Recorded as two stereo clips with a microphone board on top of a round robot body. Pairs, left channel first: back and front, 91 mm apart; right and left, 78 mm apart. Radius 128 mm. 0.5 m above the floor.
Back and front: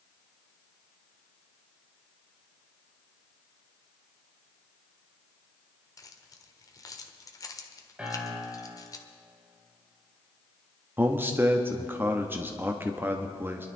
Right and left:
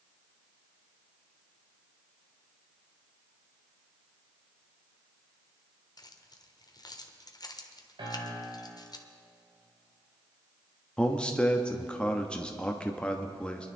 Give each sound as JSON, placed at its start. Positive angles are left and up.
{"t": 6.0, "sound": "keys jangling", "azimuth_deg": -125, "distance_m": 1.4}
{"t": 8.0, "sound": "a piano", "azimuth_deg": 75, "distance_m": 3.0}
{"t": 11.0, "sound": "a man speaking", "azimuth_deg": -30, "distance_m": 1.2}